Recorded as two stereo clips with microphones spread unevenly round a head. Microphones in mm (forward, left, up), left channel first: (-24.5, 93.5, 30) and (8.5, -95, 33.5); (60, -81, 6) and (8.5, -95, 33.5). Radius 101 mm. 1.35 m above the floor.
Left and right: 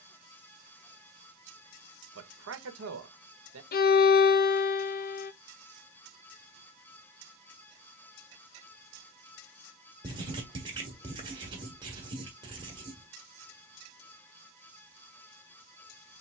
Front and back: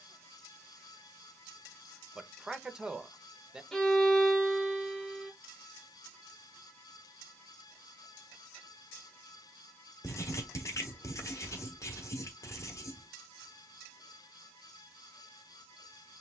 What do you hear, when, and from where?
2.1 s a man speaking: 95° right, 1.1 m
3.7 s a violin: 75° left, 0.5 m
10.0 s writing: 20° right, 1.3 m